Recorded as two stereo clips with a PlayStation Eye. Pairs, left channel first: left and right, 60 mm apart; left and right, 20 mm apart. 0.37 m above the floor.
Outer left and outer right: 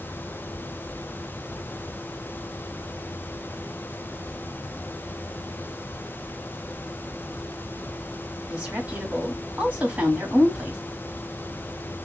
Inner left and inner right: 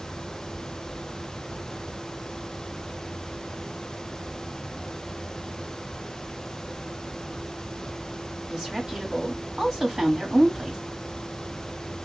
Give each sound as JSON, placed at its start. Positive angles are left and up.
{"t": 8.5, "sound": "a woman speaking", "side_deg": -20, "distance_m": 2.5}